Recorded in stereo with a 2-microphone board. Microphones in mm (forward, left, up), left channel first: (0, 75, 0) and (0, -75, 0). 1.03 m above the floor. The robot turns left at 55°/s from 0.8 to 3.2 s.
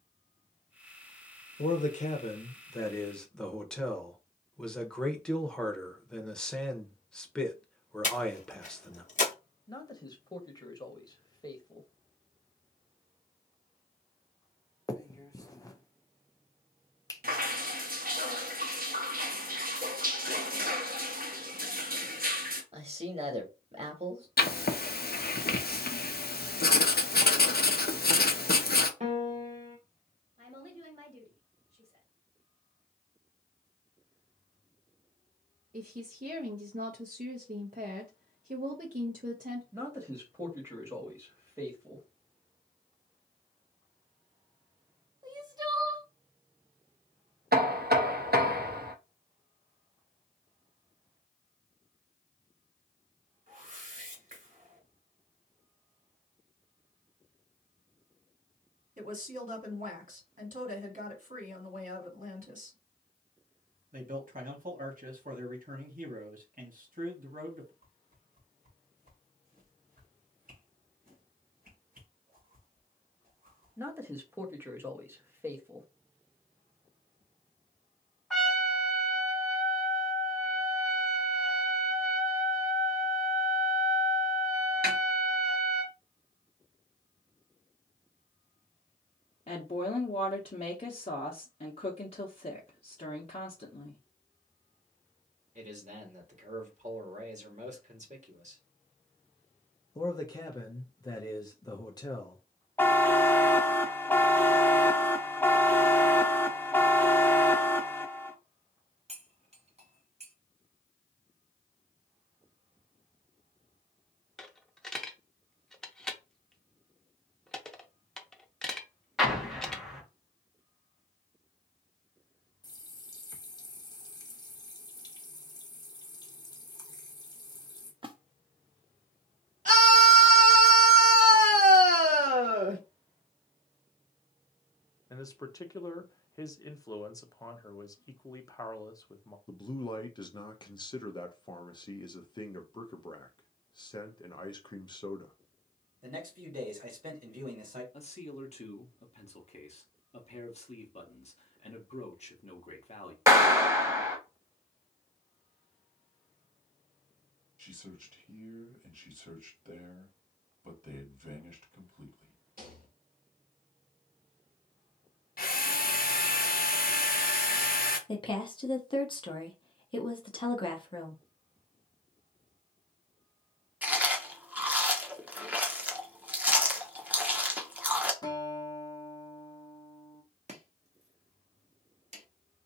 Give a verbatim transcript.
Or the cabin, that is, the hotel, was a great deal harder than the sand spit where I had passed the night. Not that his portraiture is always faithful. I see neither apples. I'm only doing my duty, she said. If his hearing is not too seriously impaired, he will begin to attempt... Not that his portraiture is always faithful. Please don't! It was sealed up in wax, and Toda had got it free on the way out of Atlantis. They built triumphal arches for their returning heroes and strewed the road to... Not that his portraiture is always faithful. Add boiling water to make a sauce and cook until thick, stirring constantly. It is then that the curved polar rays are most conspicuous. Or the cabin, that is, the hotel. In this particular, his influence upon her was equally powerless with... The blue light does not consider that pharmacy as a thing of bric-a-brac, scent, and ice cream soda. The next few days I spent in viewing the site. A seal or two, a pencil case, a pair of sleeve buttons, and a brooch of no great value. She searched here and she searched there, but they had vanished completely. They passed to the third story. It was the telegraph room.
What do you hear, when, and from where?
1.6 s a man speaking: 95° left, 0.8 m; by 9.0 s 5° left, 0.8 m
8.0 s breathing: 50° left (ahead or behind), 0.8 m
9.7 s a man speaking: 25° left (ahead or behind), 0.9 m
14.9 s a finger snap: 20° left (ahead or behind), 0.6 m
17.2 s dripping: 65° right (ahead or behind), 0.8 m
22.7 s a man speaking: 40° right (ahead or behind), 1.2 m
24.4 s writing: 75° left (ahead or behind), 0.6 m
29.0 s a piano: 45° right (ahead or behind), 0.9 m
30.4 s a woman speaking: 40° right (ahead or behind), 1.7 m
35.7 s a woman speaking: 55° right (ahead or behind), 0.7 m
39.7 s a man speaking: 15° right (ahead or behind), 1.4 m
45.2 s crying: 25° right (ahead or behind), 0.6 m
47.5 s knocking: 80° right, 0.7 m
53.5 s a whoosh: 55° right (ahead or behind), 1.7 m
59.0 s a woman speaking: 55° right (ahead or behind), 1.8 m
63.9 s a man speaking: 60° right (ahead or behind), 1.3 m
67.8 s a whoosh: 60° right (ahead or behind), 1.3 m
73.8 s a man speaking: 15° right (ahead or behind), 0.9 m
78.3 s a trumpet: 5° left (ahead or behind), 1.4 m
84.8 s a snare drum: 70° right (ahead or behind), 1.4 m
89.5 s a woman speaking: 40° left (ahead or behind), 0.8 m
95.5 s a man speaking: 50° right (ahead or behind), 1.5 m
100.0 s a man speaking: 25° left (ahead or behind), 0.5 m
102.8 s a buzzer: 10° left (ahead or behind), 0.6 m
109.1 s cutlery clinking: 40° right (ahead or behind), 0.8 m
114.4 s a dropped coin: 5° left (ahead or behind), 0.6 m
119.2 s an explosion: centre (ahead or behind), 1.0 m
122.6 s a running tap: 25° left (ahead or behind), 0.8 m
128.0 s a splash: 35° right (ahead or behind), 0.5 m
129.7 s a scream: 50° right (ahead or behind), 0.6 m
135.1 s a man speaking: 20° left (ahead or behind), 0.6 m
139.5 s a man speaking: 30° left (ahead or behind), 0.6 m
146.0 s a man speaking: 55° right (ahead or behind), 1.2 m
147.9 s a man speaking: 45° left (ahead or behind), 0.9 m
153.3 s a clap: 20° right (ahead or behind), 1.0 m
157.6 s a man speaking: 50° right (ahead or behind), 1.8 m
162.6 s a rattle: 60° right (ahead or behind), 1.3 m
165.4 s a drill: 65° left (ahead or behind), 0.8 m
168.1 s a woman speaking: 30° left (ahead or behind), 0.7 m
173.8 s chewing: 10° right (ahead or behind), 0.7 m
178.2 s a guitar: 25° left (ahead or behind), 0.7 m
180.5 s chopping: 45° right (ahead or behind), 0.9 m